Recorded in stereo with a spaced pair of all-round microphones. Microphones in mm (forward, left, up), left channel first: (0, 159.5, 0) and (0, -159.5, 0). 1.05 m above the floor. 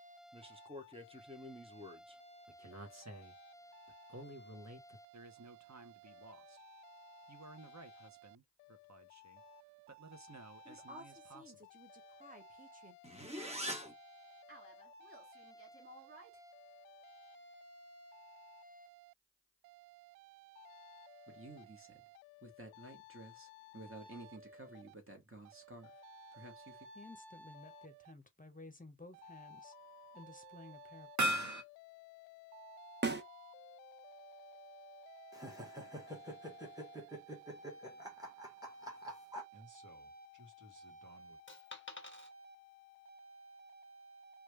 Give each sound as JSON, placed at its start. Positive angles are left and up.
{"t": 0.3, "sound": "a man speaking", "side_deg": -15, "distance_m": 0.7}
{"t": 2.5, "sound": "a man speaking", "side_deg": -55, "distance_m": 0.9}
{"t": 5.1, "sound": "a man speaking", "side_deg": -60, "distance_m": 0.7}
{"t": 10.7, "sound": "a woman speaking", "side_deg": -25, "distance_m": 0.9}
{"t": 13.0, "sound": "a zipper", "side_deg": -20, "distance_m": 0.6}
{"t": 14.5, "sound": "a woman speaking", "side_deg": -40, "distance_m": 1.9}
{"t": 21.3, "sound": "a man speaking", "side_deg": -40, "distance_m": 1.1}
{"t": 26.9, "sound": "a woman speaking", "side_deg": 25, "distance_m": 0.7}
{"t": 31.2, "sound": "hammering", "side_deg": -60, "distance_m": 0.7}
{"t": 33.0, "sound": "a snare drum", "side_deg": -35, "distance_m": 0.6}
{"t": 35.3, "sound": "laughter", "side_deg": -10, "distance_m": 1.2}
{"t": 39.5, "sound": "a man speaking", "side_deg": -70, "distance_m": 1.2}
{"t": 41.5, "sound": "a dropped coin", "side_deg": 35, "distance_m": 0.6}